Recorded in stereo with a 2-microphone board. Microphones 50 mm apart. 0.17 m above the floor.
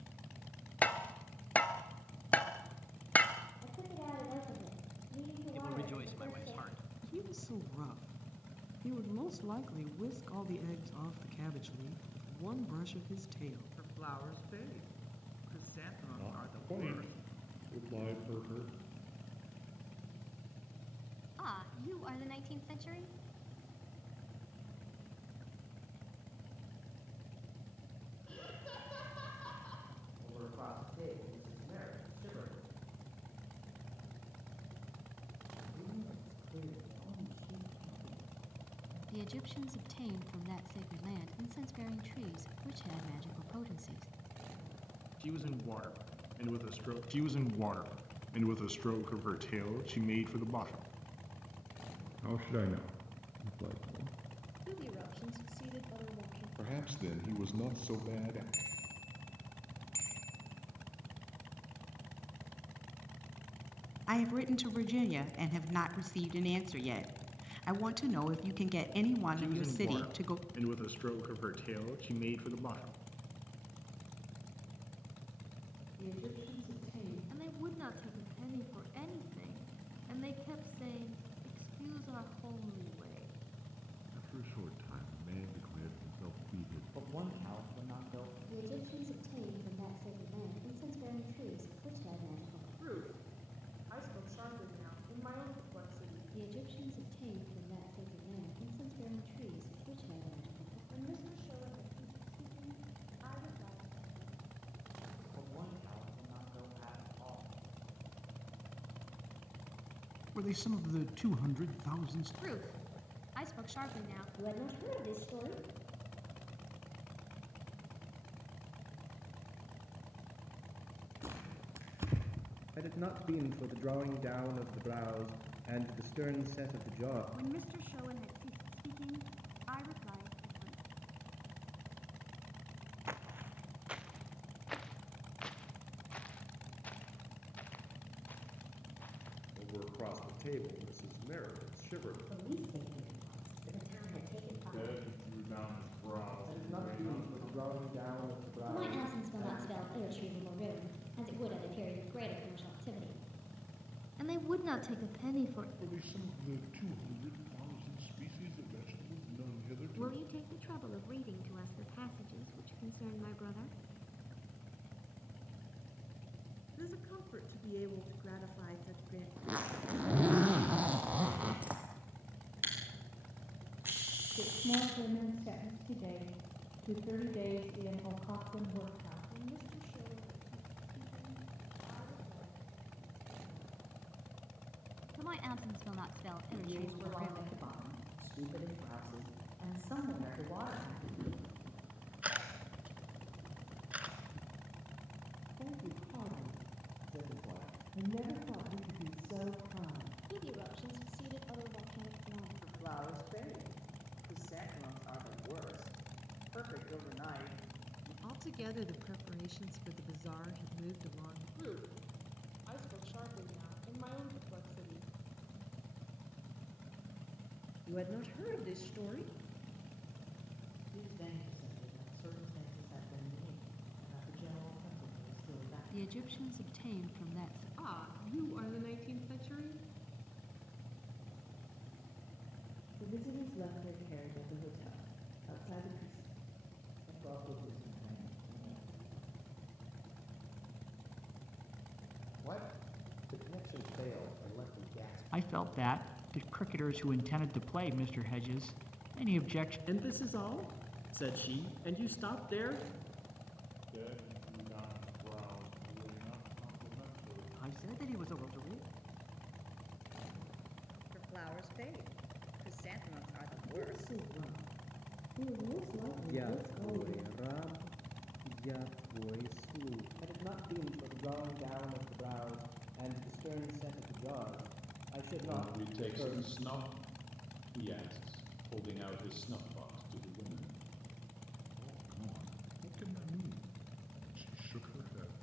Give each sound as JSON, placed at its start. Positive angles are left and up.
{"t": 0.8, "sound": "tapping", "side_deg": 30, "distance_m": 1.2}
{"t": 3.6, "sound": "a woman speaking", "side_deg": 40, "distance_m": 5.5}
{"t": 5.5, "sound": "a man speaking", "side_deg": 35, "distance_m": 1.2}
{"t": 7.0, "sound": "a woman speaking", "side_deg": 5, "distance_m": 1.1}
{"t": 13.8, "sound": "a woman speaking", "side_deg": 40, "distance_m": 1.9}
{"t": 16.1, "sound": "a man speaking", "side_deg": -20, "distance_m": 4.0}
{"t": 21.4, "sound": "a woman speaking", "side_deg": 15, "distance_m": 1.1}
{"t": 28.3, "sound": "laughter", "side_deg": 25, "distance_m": 6.0}
{"t": 30.2, "sound": "a man speaking", "side_deg": -35, "distance_m": 9.5}
{"t": 35.6, "sound": "a man speaking", "side_deg": -65, "distance_m": 6.5}
{"t": 39.1, "sound": "a woman speaking", "side_deg": 0, "distance_m": 1.1}
{"t": 45.2, "sound": "a man speaking", "side_deg": 25, "distance_m": 2.0}
{"t": 47.1, "sound": "a man speaking", "side_deg": 10, "distance_m": 1.1}
{"t": 52.2, "sound": "a man speaking", "side_deg": -45, "distance_m": 1.8}
{"t": 54.7, "sound": "a woman speaking", "side_deg": 5, "distance_m": 4.0}
{"t": 56.6, "sound": "a man speaking", "side_deg": -25, "distance_m": 3.0}
{"t": 58.5, "sound": "a bicycle bell", "side_deg": 75, "distance_m": 3.5}
{"t": 64.1, "sound": "a woman speaking", "side_deg": -5, "distance_m": 1.2}
{"t": 69.4, "sound": "a man speaking", "side_deg": 30, "distance_m": 1.8}
{"t": 76.0, "sound": "a woman speaking", "side_deg": 25, "distance_m": 10.0}
{"t": 77.3, "sound": "a woman speaking", "side_deg": -30, "distance_m": 1.7}
{"t": 84.1, "sound": "a man speaking", "side_deg": -45, "distance_m": 1.3}
{"t": 87.0, "sound": "a man speaking", "side_deg": -75, "distance_m": 4.5}
{"t": 88.5, "sound": "a woman speaking", "side_deg": -60, "distance_m": 7.5}
{"t": 92.8, "sound": "a woman speaking", "side_deg": -75, "distance_m": 7.5}
{"t": 96.3, "sound": "a woman speaking", "side_deg": 15, "distance_m": 4.5}
{"t": 100.9, "sound": "a woman speaking", "side_deg": -20, "distance_m": 6.5}
{"t": 105.4, "sound": "a man speaking", "side_deg": -70, "distance_m": 8.5}
{"t": 110.3, "sound": "a man speaking", "side_deg": -5, "distance_m": 1.0}
{"t": 112.4, "sound": "a woman speaking", "side_deg": 5, "distance_m": 1.2}
{"t": 114.4, "sound": "a woman speaking", "side_deg": 45, "distance_m": 5.0}
{"t": 121.2, "sound": "tearing paper", "side_deg": -55, "distance_m": 2.5}
{"t": 122.8, "sound": "a man speaking", "side_deg": -60, "distance_m": 2.5}
{"t": 127.3, "sound": "a woman speaking", "side_deg": -35, "distance_m": 1.5}
{"t": 133.1, "sound": "footsteps", "side_deg": -55, "distance_m": 0.7}
{"t": 139.6, "sound": "a man speaking", "side_deg": 55, "distance_m": 3.5}
{"t": 142.3, "sound": "a woman speaking", "side_deg": -25, "distance_m": 9.0}
{"t": 144.7, "sound": "a man speaking", "side_deg": 60, "distance_m": 7.0}
{"t": 146.5, "sound": "a man speaking", "side_deg": -55, "distance_m": 6.5}
{"t": 148.7, "sound": "a woman speaking", "side_deg": 0, "distance_m": 5.0}
{"t": 154.2, "sound": "a woman speaking", "side_deg": -10, "distance_m": 1.2}
{"t": 155.8, "sound": "a man speaking", "side_deg": -25, "distance_m": 3.5}
{"t": 160.0, "sound": "a woman speaking", "side_deg": 35, "distance_m": 1.6}
{"t": 166.8, "sound": "a woman speaking", "side_deg": 50, "distance_m": 2.5}
{"t": 169.4, "sound": "a zipper", "side_deg": -30, "distance_m": 3.0}
{"t": 172.6, "sound": "a camera shutter", "side_deg": -45, "distance_m": 9.0}
{"t": 174.3, "sound": "a woman speaking", "side_deg": 45, "distance_m": 3.5}
{"t": 179.3, "sound": "a woman speaking", "side_deg": -10, "distance_m": 5.0}
{"t": 185.2, "sound": "a woman speaking", "side_deg": -30, "distance_m": 1.1}
{"t": 186.5, "sound": "a woman speaking", "side_deg": -50, "distance_m": 7.0}
{"t": 191.0, "sound": "a camera shutter", "side_deg": -25, "distance_m": 2.5}
{"t": 195.6, "sound": "a man speaking", "side_deg": -40, "distance_m": 5.0}
{"t": 200.3, "sound": "a woman speaking", "side_deg": 5, "distance_m": 4.0}
{"t": 202.6, "sound": "a woman speaking", "side_deg": 80, "distance_m": 8.5}
{"t": 208.2, "sound": "a woman speaking", "side_deg": 0, "distance_m": 1.4}
{"t": 211.6, "sound": "a woman speaking", "side_deg": 5, "distance_m": 4.5}
{"t": 217.9, "sound": "a woman speaking", "side_deg": 20, "distance_m": 3.0}
{"t": 220.9, "sound": "a man speaking", "side_deg": 30, "distance_m": 7.5}
{"t": 225.9, "sound": "a woman speaking", "side_deg": 25, "distance_m": 1.3}
{"t": 227.8, "sound": "a woman speaking", "side_deg": 15, "distance_m": 1.9}
{"t": 233.0, "sound": "a woman speaking", "side_deg": 70, "distance_m": 3.5}
{"t": 237.1, "sound": "a man speaking", "side_deg": -75, "distance_m": 6.5}
{"t": 242.4, "sound": "a man speaking", "side_deg": 75, "distance_m": 5.5}
{"t": 245.3, "sound": "a man speaking", "side_deg": 20, "distance_m": 1.1}
{"t": 249.9, "sound": "a man speaking", "side_deg": 40, "distance_m": 2.0}
{"t": 253.9, "sound": "a man speaking", "side_deg": -60, "distance_m": 5.5}
{"t": 257.6, "sound": "a man speaking", "side_deg": 20, "distance_m": 1.3}
{"t": 261.1, "sound": "a woman speaking", "side_deg": 5, "distance_m": 2.5}
{"t": 263.6, "sound": "a woman speaking", "side_deg": 60, "distance_m": 3.0}
{"t": 266.2, "sound": "a man speaking", "side_deg": 65, "distance_m": 2.5}
{"t": 270.2, "sound": "a man speaking", "side_deg": -75, "distance_m": 5.0}
{"t": 275.4, "sound": "a man speaking", "side_deg": 20, "distance_m": 6.5}
{"t": 281.8, "sound": "a man speaking", "side_deg": -25, "distance_m": 2.5}